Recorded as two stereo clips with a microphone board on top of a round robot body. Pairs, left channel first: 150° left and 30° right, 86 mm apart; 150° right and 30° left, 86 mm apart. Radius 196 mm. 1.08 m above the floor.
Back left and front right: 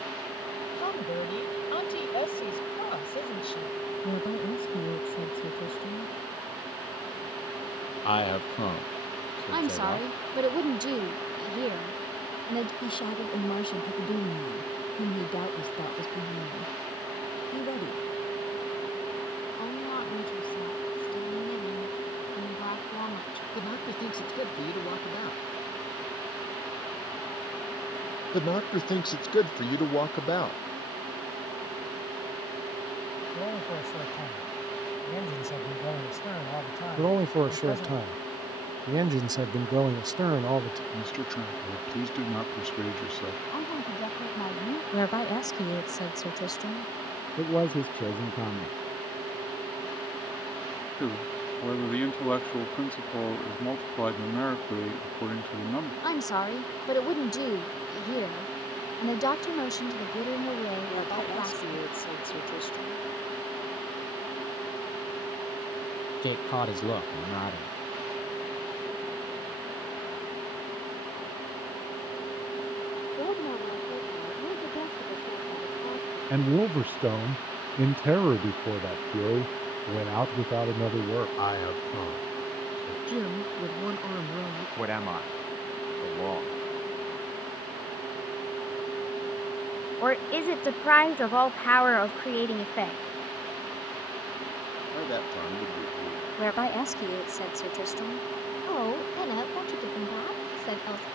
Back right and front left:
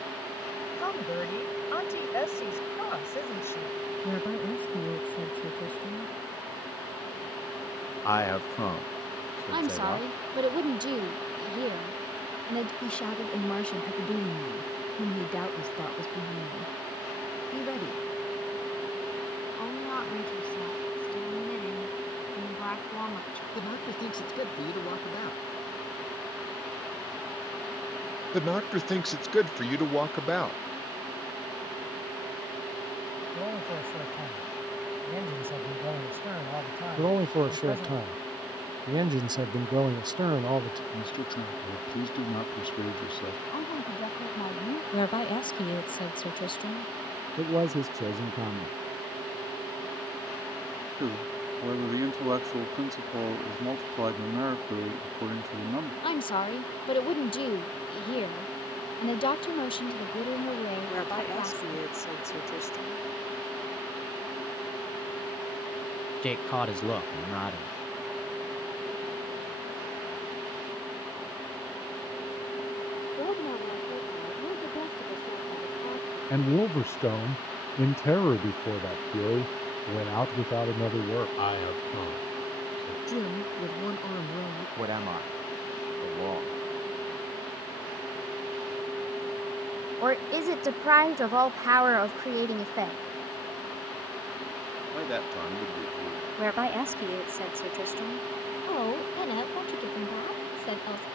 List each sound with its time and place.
0.8 s a woman speaking: 145° left
4.0 s a woman speaking: 135° left
8.1 s a man speaking: 150° left
9.5 s a woman speaking: straight ahead
12.8 s a woman speaking: 130° left
19.6 s a woman speaking: 135° left
23.6 s a man speaking: 175° left
28.3 s a man speaking: 120° left
33.3 s a man speaking: 95° left
37.0 s a man speaking: 5° left
40.9 s a man speaking: 125° right
43.5 s a woman speaking: 170° right
44.9 s a woman speaking: 170° right
47.4 s a man speaking: 75° left
51.0 s a man speaking: 75° left
56.0 s a woman speaking: 165° right
60.9 s a woman speaking: 150° left
66.2 s a man speaking: 130° left
73.2 s a woman speaking: 175° left
76.3 s a man speaking: 95° right
81.4 s a man speaking: 165° right
83.1 s a woman speaking: 105° right
84.8 s a man speaking: 45° left
90.0 s a woman speaking: 80° left
94.9 s a man speaking: 110° left
96.4 s a woman speaking: 95° left
98.7 s a woman speaking: 170° right